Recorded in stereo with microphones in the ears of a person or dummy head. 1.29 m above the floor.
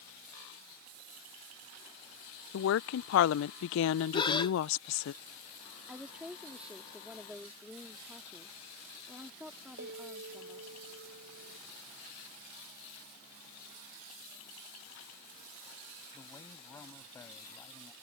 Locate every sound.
2.5 s a woman speaking: 70° left (ahead or behind)
4.1 s a gasp: 30° left (ahead or behind)
5.9 s a woman speaking: 10° right (ahead or behind)
9.8 s a bell: 65° right (ahead or behind)
16.1 s a man speaking: 20° left (ahead or behind)